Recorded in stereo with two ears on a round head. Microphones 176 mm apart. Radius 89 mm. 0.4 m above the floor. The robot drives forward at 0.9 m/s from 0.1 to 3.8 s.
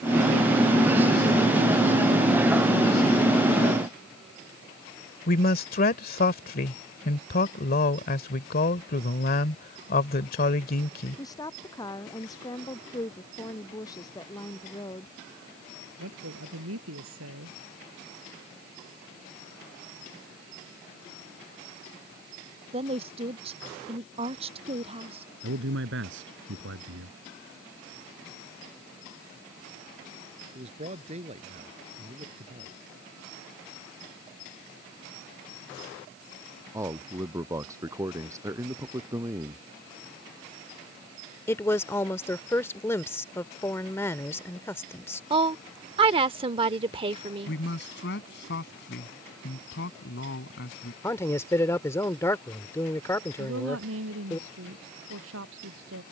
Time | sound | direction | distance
5.3 | a man speaking | 50° left (ahead or behind) | ?
11.2 | a woman speaking | 20° left (ahead or behind) | ?
16.0 | a woman speaking | 80° right | ?
22.7 | a woman speaking | 30° right (ahead or behind) | ?
25.4 | a man speaking | 70° right (ahead or behind) | ?
30.6 | a man speaking | 35° right (ahead or behind) | ?
36.7 | a man speaking | 15° right (ahead or behind) | ?
41.5 | a woman speaking | 15° left (ahead or behind) | ?
45.3 | a woman speaking | 25° right (ahead or behind) | ?
47.5 | a man speaking | 65° left (ahead or behind) | ?
51.0 | a man speaking | 15° left (ahead or behind) | ?
53.4 | a woman speaking | 80° right | ?